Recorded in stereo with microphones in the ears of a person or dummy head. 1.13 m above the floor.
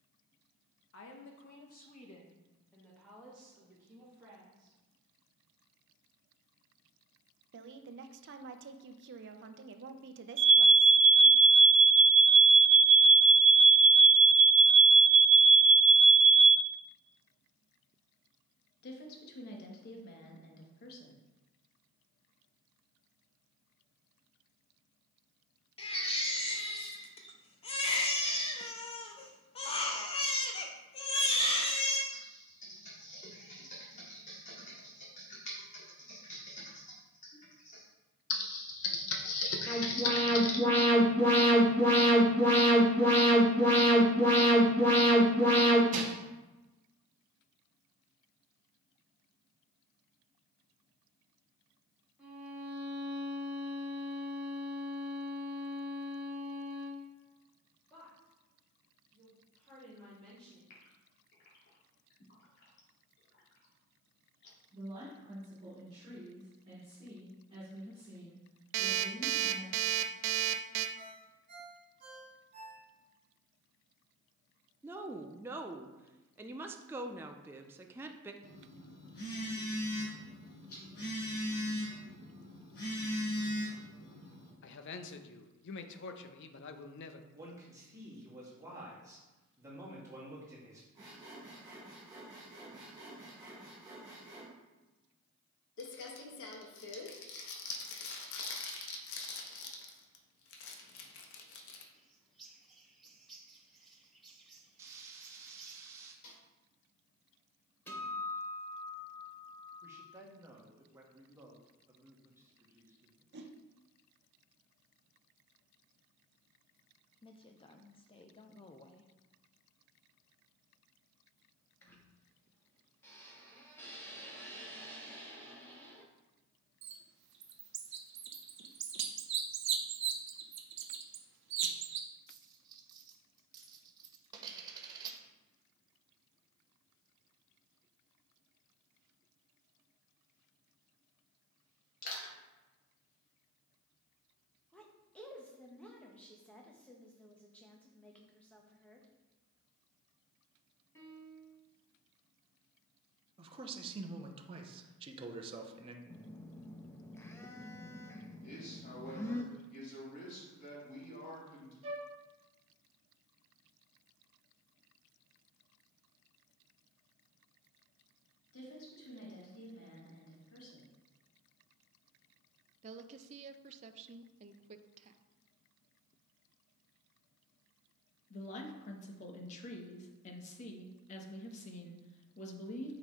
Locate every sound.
0.9 s a woman speaking: 70° left (ahead or behind), 1.2 m; by 4.7 s 20° right (ahead or behind), 2.5 m
7.5 s a woman speaking: 60° right (ahead or behind), 0.7 m
10.4 s an alarm: 35° right (ahead or behind), 0.7 m
18.8 s a woman speaking: 50° left (ahead or behind), 1.1 m
25.8 s a baby crying: 35° left (ahead or behind), 0.7 m
32.1 s typing on a keyboard: 45° left (ahead or behind), 2 m
38.3 s typing on a keyboard: 60° left (ahead or behind), 1.0 m
39.7 s an alarm: 5° left (ahead or behind), 1.7 m
45.9 s crushing: 40° right (ahead or behind), 1.0 m
52.2 s a violin: 10° right (ahead or behind), 2.5 m
57.9 s a woman speaking: 10° left (ahead or behind), 3 m
60.7 s a gasp: 60° left (ahead or behind), 2.0 m
64.7 s a woman speaking: 25° right (ahead or behind), 3 m
68.7 s an alarm clock: 70° right (ahead or behind), 0.6 m
71.0 s a ringtone: 40° right (ahead or behind), 2 m
74.8 s a woman speaking: 20° right (ahead or behind), 0.5 m
78.4 s a phone buzzing: 55° left (ahead or behind), 3 m
84.6 s a man speaking: 65° left (ahead or behind), 0.7 m
87.3 s a man speaking: 15° right (ahead or behind), 2 m
91.0 s sawing: 15° right (ahead or behind), 3.5 m
95.8 s crumpling: 75° left (ahead or behind), 1.1 m
101.9 s a bird: centre (ahead or behind), 1.9 m
104.8 s frying: 20° right (ahead or behind), 1.2 m
106.2 s a snare drum: 45° left (ahead or behind), 2.5 m
107.9 s a guitar: 10° left (ahead or behind), 2.5 m
109.8 s a man speaking: 10° right (ahead or behind), 1.5 m
113.3 s a whoosh: 55° right (ahead or behind), 0.7 m
117.2 s a woman speaking: 25° left (ahead or behind), 0.6 m
121.8 s a squeak: 10° left (ahead or behind), 1.4 m
126.8 s a bird: 60° right (ahead or behind), 0.8 m
132.3 s a dropped coin: 25° right (ahead or behind), 1.3 m
142.0 s crushing: 40° left (ahead or behind), 1.8 m
144.7 s a woman speaking: 10° left (ahead or behind), 1.2 m
150.9 s a piano: 20° left (ahead or behind), 1.7 m
153.4 s a man speaking: 35° right (ahead or behind), 0.8 m
156.1 s a phone buzzing: 15° left (ahead or behind), 0.6 m
158.4 s a man speaking: 45° left (ahead or behind), 4 m
161.8 s a flute: 40° right (ahead or behind), 1.4 m
168.5 s a woman speaking: 70° left (ahead or behind), 3 m
172.8 s a woman speaking: 40° right (ahead or behind), 0.6 m
178.3 s a woman speaking: 35° left (ahead or behind), 1.1 m